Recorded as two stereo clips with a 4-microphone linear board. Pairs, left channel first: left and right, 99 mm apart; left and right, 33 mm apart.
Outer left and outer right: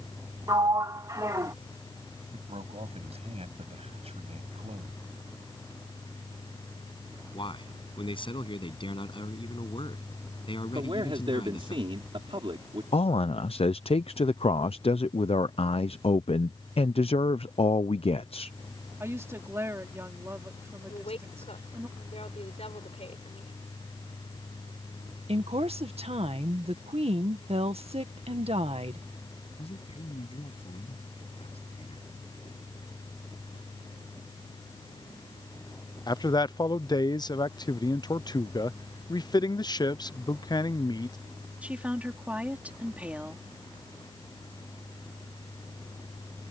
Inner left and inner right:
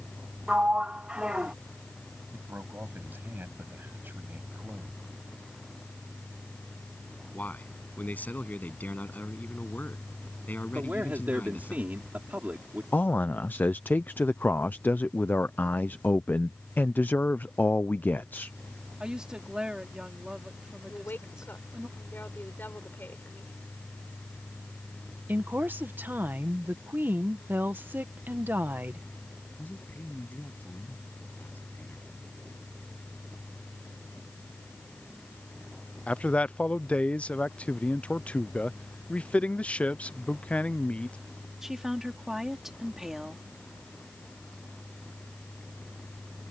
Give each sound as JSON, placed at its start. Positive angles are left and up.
{"t": 0.5, "sound": "a sliding door", "side_deg": -35}
{"t": 2.3, "sound": "a man speaking", "side_deg": -80}
{"t": 7.3, "sound": "a man speaking", "side_deg": 55}
{"t": 10.8, "sound": "a man speaking", "side_deg": -60}
{"t": 12.9, "sound": "a man speaking", "side_deg": 70}
{"t": 19.0, "sound": "a woman speaking", "side_deg": -25}
{"t": 20.9, "sound": "a woman speaking", "side_deg": 85}
{"t": 25.3, "sound": "a woman speaking", "side_deg": -75}
{"t": 29.6, "sound": "a man speaking", "side_deg": 70}
{"t": 36.1, "sound": "a man speaking", "side_deg": 45}
{"t": 41.6, "sound": "a woman speaking", "side_deg": -15}